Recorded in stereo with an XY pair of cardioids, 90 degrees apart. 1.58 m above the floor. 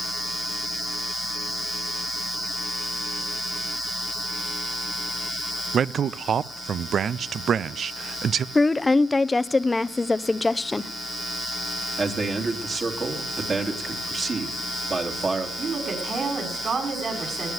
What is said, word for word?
Redcoat hopped from branch to branch until brewed undigested masses of suggestion. As they entered the circle, the bandits could perceive by the fire. You look as hale and strong as ever, said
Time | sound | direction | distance
5.7 | a man speaking | 60° right | 0.5 m
8.6 | a woman speaking | 20° left | 0.6 m
12.0 | a man speaking | 40° right | 2.5 m
15.6 | a woman speaking | 50° right | 6 m